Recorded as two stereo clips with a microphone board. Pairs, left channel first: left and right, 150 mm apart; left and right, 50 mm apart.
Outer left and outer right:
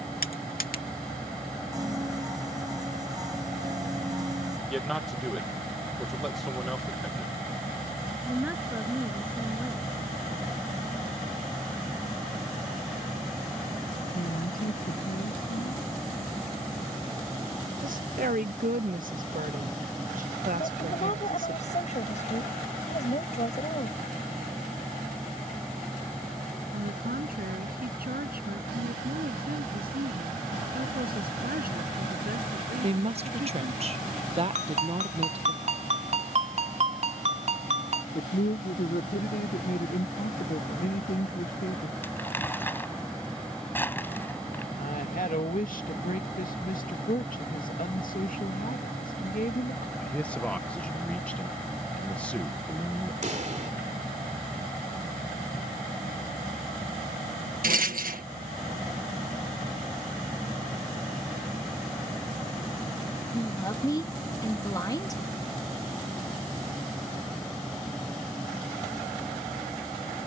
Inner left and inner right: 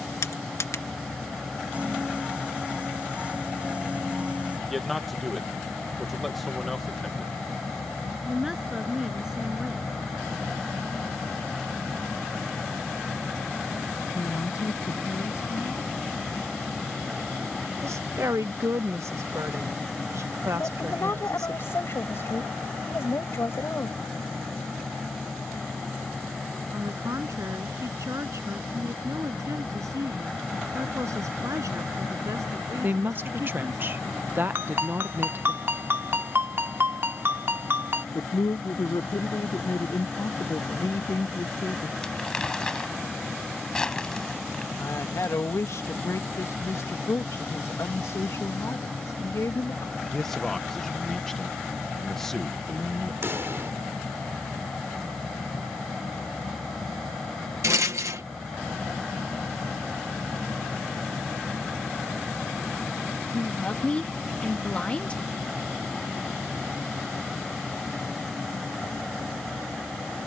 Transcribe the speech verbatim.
Yet not to do it, or to let someone else attempt it. You must love me the same way. Do you want me to do this? It's very good, Missus Burden. Clasped her hands as if simple, Vicky. I have no fault at all. On the contrary, he charged me to make no attempt to see her. That was his pleasure for the best of all. They must retrench. That did not admit of... This move will be repeated. It made it impossible for anything to escape it. I had a wish to break this Mister Birch of his unsocial habits and gave him up. The hiss of oxygen reached him, and the suit ballooned. You love me? I'm blind?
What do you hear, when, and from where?
0.2 s crushing: 80° left
1.7 s a piano: 25° right (ahead or behind)
4.7 s a man speaking: centre (ahead or behind)
8.3 s a woman speaking: 10° right (ahead or behind)
14.1 s a woman speaking: 85° left
17.8 s a woman speaking: 65° right (ahead or behind)
20.6 s a woman speaking: 50° left (ahead or behind)
26.7 s a woman speaking: 85° right
32.8 s a woman speaking: 45° right (ahead or behind)
34.5 s a ringtone: 50° right (ahead or behind)
38.1 s a man speaking: 70° left (ahead or behind)
42.0 s crumpling: 15° left (ahead or behind)
44.8 s a woman speaking: 65° left (ahead or behind)
50.0 s a man speaking: 10° left (ahead or behind)
53.2 s a pop: 55° right (ahead or behind)
57.6 s a rattle: 70° right (ahead or behind)
63.3 s a woman speaking: 25° left (ahead or behind)